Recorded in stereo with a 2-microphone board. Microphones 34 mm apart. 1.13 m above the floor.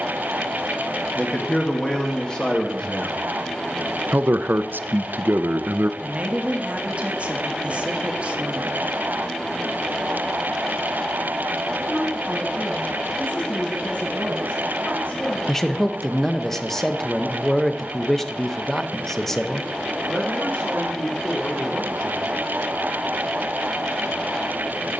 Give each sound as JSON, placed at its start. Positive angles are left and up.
{"t": 1.1, "sound": "a man speaking", "side_deg": 20, "distance_m": 1.6}
{"t": 4.1, "sound": "a man speaking", "side_deg": -70, "distance_m": 0.5}
{"t": 6.0, "sound": "a woman speaking", "side_deg": -40, "distance_m": 1.5}
{"t": 11.7, "sound": "a woman speaking", "side_deg": 50, "distance_m": 4.5}
{"t": 15.5, "sound": "a man speaking", "side_deg": 10, "distance_m": 0.8}
{"t": 20.1, "sound": "a man speaking", "side_deg": 65, "distance_m": 3.0}